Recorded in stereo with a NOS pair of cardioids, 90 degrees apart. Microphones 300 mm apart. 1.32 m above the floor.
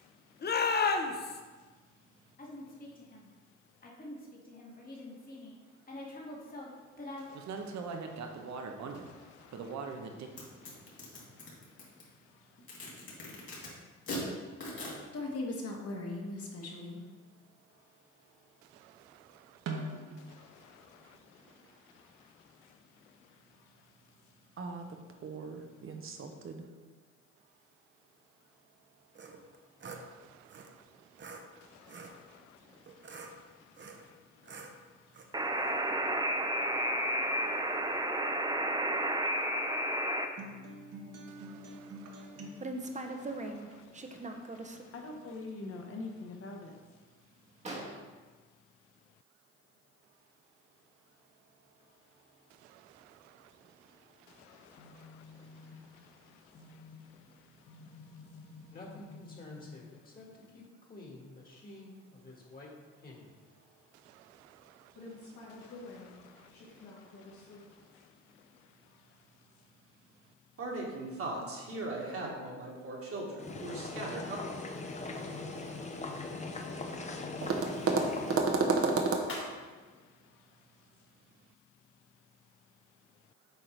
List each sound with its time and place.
0.4 s a shout: 35° left, 0.9 m
2.4 s a woman speaking: 30° left, 2.0 m
7.3 s a man speaking: 65° right, 0.9 m
10.4 s tearing paper: 45° left, 2.5 m
15.1 s a woman speaking: 50° left, 1.6 m
19.7 s a snare drum: 65° right, 0.9 m
24.6 s a woman speaking: 45° right, 0.8 m
29.1 s sawing: 40° right, 0.8 m
35.3 s a buzzer: 15° right, 0.6 m
40.4 s a guitar: 55° right, 1.0 m
42.6 s a woman speaking: 25° right, 0.8 m
44.9 s a woman speaking: 50° left, 1.3 m
47.6 s an explosion: 25° right, 1.2 m
54.6 s a phone buzzing: 55° left, 1.9 m
58.7 s a man speaking: 30° left, 1.7 m
65.0 s a woman speaking: 65° left, 2 m
70.6 s a man speaking: 50° right, 1.7 m
73.4 s boiling: 25° left, 0.8 m
77.4 s tapping: 50° right, 0.9 m
79.3 s breaking glass: 45° left, 1.8 m